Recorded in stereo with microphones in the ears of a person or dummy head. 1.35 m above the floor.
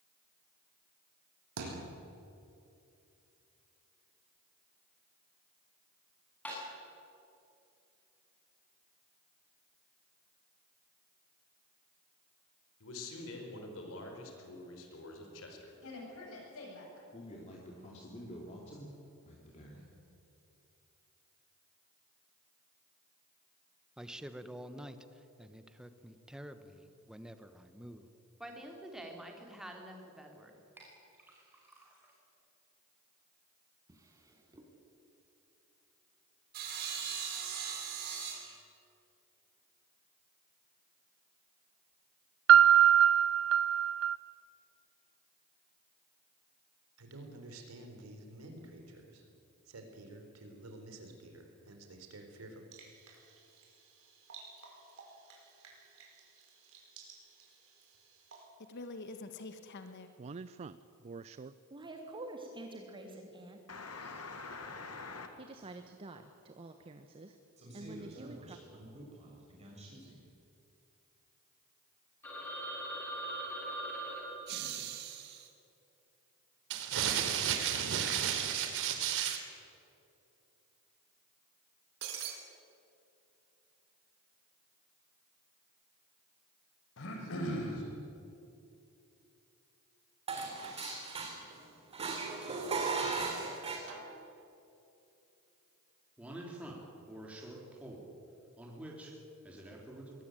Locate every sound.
1.6 s a thud: 75° right (ahead or behind), 5.5 m
6.5 s tapping: 5° left (ahead or behind), 8 m
12.8 s a man speaking: 80° left, 5 m
15.8 s a woman speaking: 80° left, 8.5 m
17.1 s a man speaking: 40° left (ahead or behind), 3 m
24.0 s a man speaking: 5° right (ahead or behind), 1.3 m
28.4 s a woman speaking: 5° right (ahead or behind), 3.5 m
30.8 s a clink: 10° right (ahead or behind), 5.5 m
33.9 s a drawer: 20° right (ahead or behind), 3 m
36.5 s sawing: 55° right (ahead or behind), 4.5 m
42.5 s a piano: 75° right (ahead or behind), 0.7 m
47.0 s a man speaking: 80° right, 4 m
52.7 s dripping: 75° right (ahead or behind), 5.5 m
58.6 s a woman speaking: 60° left (ahead or behind), 1.4 m
60.2 s a man speaking: 35° right (ahead or behind), 0.5 m
61.7 s a woman speaking: 25° right (ahead or behind), 3 m
63.7 s a doorbell: 75° left (ahead or behind), 2.0 m
65.4 s a woman speaking: 30° right (ahead or behind), 1.1 m
67.6 s a man speaking: 35° right (ahead or behind), 7 m
72.2 s a phone ringing: 10° left (ahead or behind), 6.5 m
74.5 s laughter: 60° right (ahead or behind), 2.0 m
76.7 s crumpling: 70° right (ahead or behind), 2.5 m
82.0 s breaking glass: 65° right (ahead or behind), 3.5 m
87.0 s throat clearing: 70° left (ahead or behind), 4 m
90.3 s dishes clattering: 35° right (ahead or behind), 3.5 m
93.9 s a snare drum: 75° right (ahead or behind), 2.5 m
96.2 s a man speaking: 10° right (ahead or behind), 3.5 m